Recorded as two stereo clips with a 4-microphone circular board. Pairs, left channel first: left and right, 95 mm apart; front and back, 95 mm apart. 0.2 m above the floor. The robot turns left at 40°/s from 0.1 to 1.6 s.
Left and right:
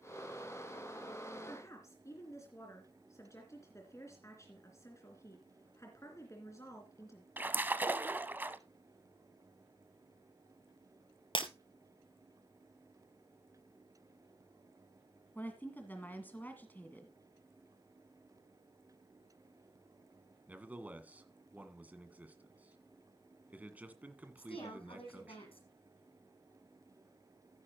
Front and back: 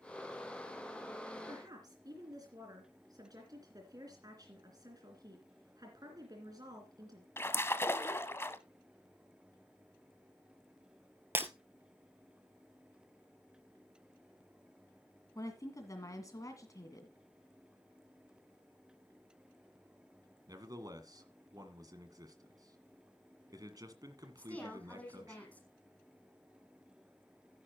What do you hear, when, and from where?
1.5 s a woman speaking: 150° left, 2.5 m; by 7.3 s 140° left, 2.5 m
7.4 s a splash: 40° right, 0.8 m
11.3 s breaking glass: 115° left, 1.2 m
15.3 s a woman speaking: 30° left, 1.8 m
20.5 s a man speaking: 160° right, 1.7 m
24.4 s a woman speaking: 75° left, 9.5 m